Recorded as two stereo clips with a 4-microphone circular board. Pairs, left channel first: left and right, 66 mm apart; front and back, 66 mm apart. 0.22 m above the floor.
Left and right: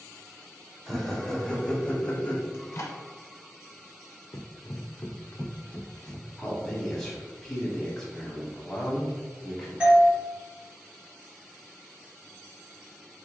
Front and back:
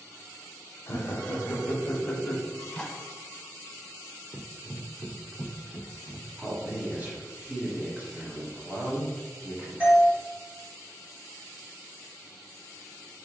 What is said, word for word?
Paul Bay has repeated the experiment, allowing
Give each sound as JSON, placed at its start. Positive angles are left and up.
{"t": 0.9, "sound": "laughter", "azimuth_deg": 5, "distance_m": 1.3}
{"t": 2.5, "sound": "a microwave", "azimuth_deg": 70, "distance_m": 1.0}
{"t": 4.3, "sound": "running footsteps", "azimuth_deg": 130, "distance_m": 0.8}
{"t": 6.4, "sound": "a man speaking", "azimuth_deg": 165, "distance_m": 1.1}
{"t": 9.8, "sound": "a doorbell", "azimuth_deg": -135, "distance_m": 1.5}